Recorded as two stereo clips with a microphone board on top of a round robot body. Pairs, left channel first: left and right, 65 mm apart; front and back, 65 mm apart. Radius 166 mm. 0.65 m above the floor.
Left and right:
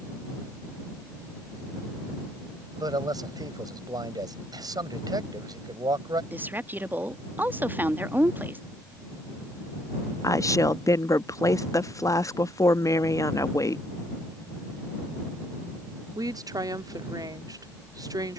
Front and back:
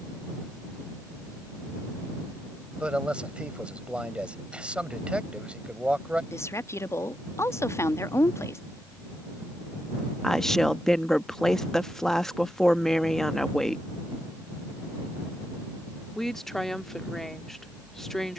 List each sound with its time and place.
2.8 s a man speaking: 105° right
6.3 s a woman speaking: 35° right
10.2 s a woman speaking: 85° left
16.1 s a woman speaking: 85° right